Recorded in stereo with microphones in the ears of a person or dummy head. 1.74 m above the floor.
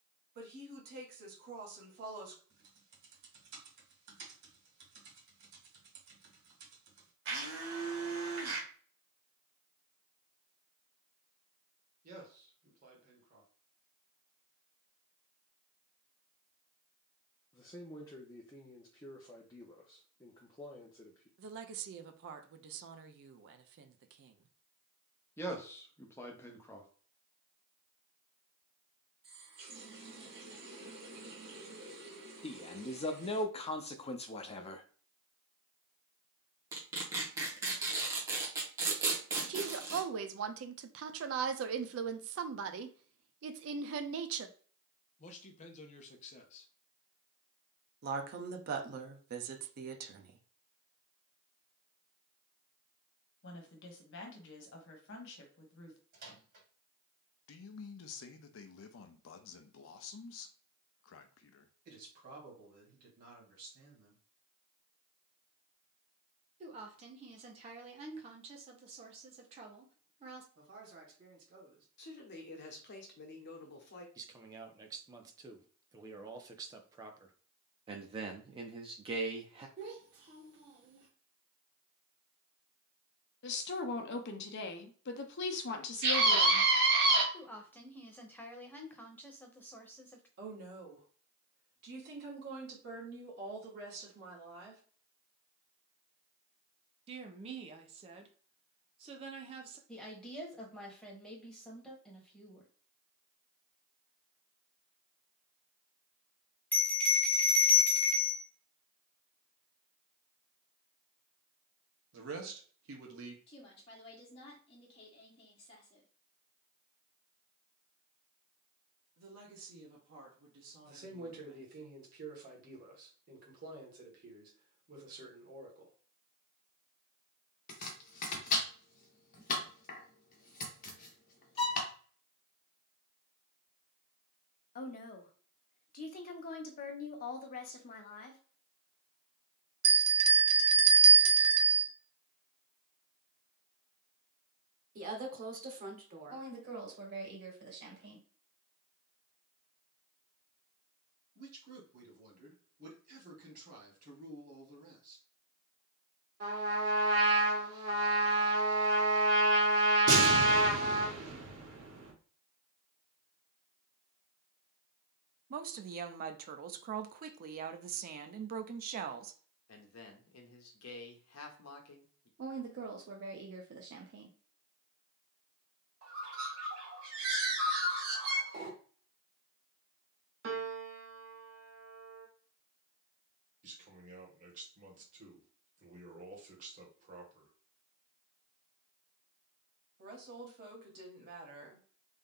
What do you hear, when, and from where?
0.3 s a woman speaking: 60° right (ahead or behind), 1.7 m
2.5 s typing on a keyboard: 65° right (ahead or behind), 2 m
7.2 s a blender: 70° right (ahead or behind), 1.7 m
12.0 s a man speaking: 45° right (ahead or behind), 1.7 m
17.5 s a man speaking: 20° left (ahead or behind), 0.7 m
21.4 s a woman speaking: 60° right (ahead or behind), 0.6 m
25.4 s a man speaking: 15° left (ahead or behind), 0.9 m
29.2 s a running tap: 35° right (ahead or behind), 1.9 m
32.4 s a man speaking: 30° left (ahead or behind), 0.5 m
36.7 s tearing paper: 15° right (ahead or behind), 1.3 m
39.5 s a woman speaking: 75° right (ahead or behind), 0.6 m
45.2 s a man speaking: 40° left (ahead or behind), 0.8 m
48.0 s a woman speaking: 55° right (ahead or behind), 0.8 m
53.4 s a woman speaking: 70° left (ahead or behind), 1.2 m
56.1 s a microwave: 60° right (ahead or behind), 2 m
57.5 s a man speaking: 70° left (ahead or behind), 0.6 m
61.9 s a man speaking: 55° right (ahead or behind), 2.5 m
66.6 s a woman speaking: 35° right (ahead or behind), 1.1 m
70.5 s a man speaking: 60° right (ahead or behind), 2.5 m
72.0 s a man speaking: 55° left (ahead or behind), 1.1 m
74.2 s a man speaking: 15° right (ahead or behind), 0.7 m
77.9 s a man speaking: 30° right (ahead or behind), 0.5 m
79.8 s a child speaking: 35° right (ahead or behind), 1.0 m
83.4 s a woman speaking: 65° left (ahead or behind), 0.8 m
86.0 s a scream: 60° right (ahead or behind), 1.9 m
87.3 s a woman speaking: 10° left (ahead or behind), 0.9 m
90.4 s a woman speaking: 55° right (ahead or behind), 1.8 m
97.1 s a woman speaking: 30° right (ahead or behind), 0.9 m
99.9 s a woman speaking: 5° left (ahead or behind), 1.5 m
106.7 s a bell: 10° left (ahead or behind), 1.0 m
112.1 s a man speaking: 75° right (ahead or behind), 1.1 m
113.5 s a woman speaking: 35° left (ahead or behind), 1.3 m
119.2 s a woman speaking: 85° right, 1.2 m
120.8 s a man speaking: 45° right (ahead or behind), 1.7 m
127.7 s chopping: 50° left (ahead or behind), 1.1 m
131.6 s a violin: 35° left (ahead or behind), 0.9 m
134.8 s a woman speaking: 45° left (ahead or behind), 0.9 m
139.8 s a bell: 90° right, 0.7 m
144.9 s a woman speaking: 50° right (ahead or behind), 1.1 m
146.3 s a woman speaking: 55° right (ahead or behind), 2 m
151.3 s a man speaking: 45° right (ahead or behind), 2.0 m
156.4 s a trumpet: 55° right (ahead or behind), 2 m
160.1 s an explosion: 90° right, 1.7 m
165.5 s a woman speaking: 55° right (ahead or behind), 0.5 m
169.7 s a man speaking: 85° left, 1.0 m
172.4 s a woman speaking: 60° right (ahead or behind), 0.6 m
176.0 s a bird: 75° right (ahead or behind), 2.0 m
178.5 s breathing: 55° right (ahead or behind), 2 m
180.4 s a piano: 70° right (ahead or behind), 1.0 m
183.6 s a man speaking: 40° right (ahead or behind), 1.6 m
190.0 s a woman speaking: 60° right (ahead or behind), 1.8 m